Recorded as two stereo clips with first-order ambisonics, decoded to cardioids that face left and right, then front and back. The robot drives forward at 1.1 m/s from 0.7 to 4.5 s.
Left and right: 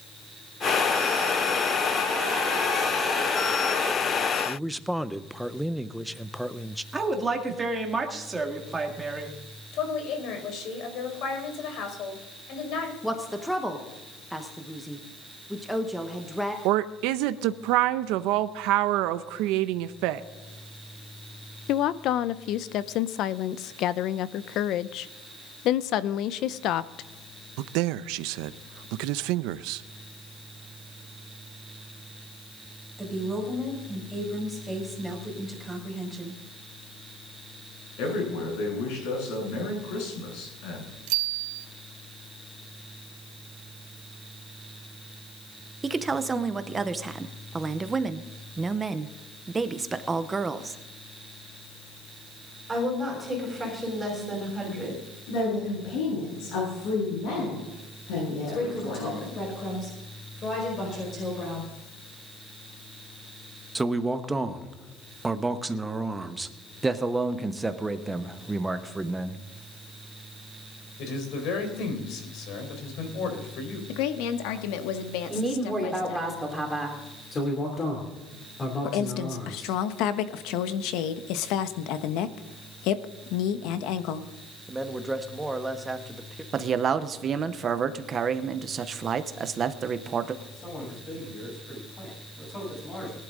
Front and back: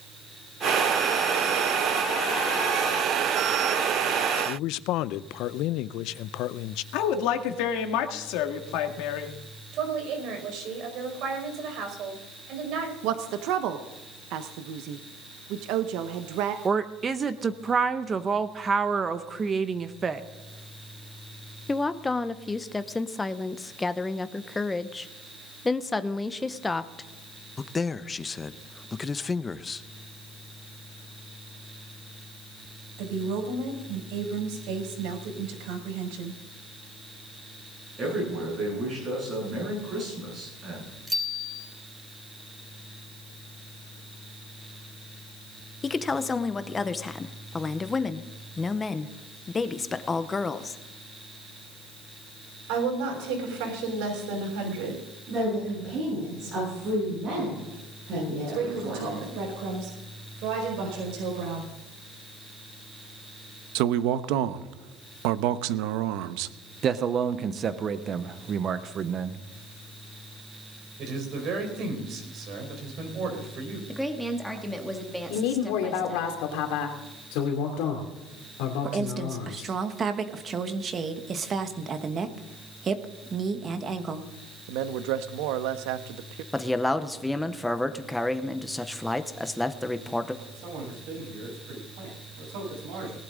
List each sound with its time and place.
4.5 s a man speaking: 5° right, 0.5 m
6.9 s a woman speaking: 15° right, 1.8 m
9.7 s a woman speaking: 135° left, 5 m
13.0 s a woman speaking: 175° right, 1.0 m
16.6 s a woman speaking: 110° right, 0.6 m
21.7 s a woman speaking: 75° left, 0.6 m
27.6 s a man speaking: 75° right, 0.6 m
33.0 s a woman speaking: straight behind, 5 m
38.0 s a man speaking: 115° left, 10 m
41.1 s a bicycle bell: 95° right, 3.5 m
45.8 s a woman speaking: 50° right, 0.7 m
52.7 s a woman speaking: 170° right, 5.5 m
55.3 s a woman speaking: 125° left, 10 m
58.5 s a woman speaking: 155° left, 5 m
63.8 s a man speaking: 165° right, 0.9 m
66.8 s a man speaking: 155° right, 0.7 m
71.0 s a man speaking: 130° left, 4 m
73.9 s a woman speaking: 90° left, 1.4 m
75.3 s a woman speaking: 5° right, 2.5 m
77.3 s a man speaking: 15° left, 2.5 m
78.8 s a woman speaking: 115° left, 1.2 m
84.7 s a man speaking: 170° right, 1.1 m
86.5 s a man speaking: 80° right, 0.7 m
90.4 s a man speaking: 155° left, 7.5 m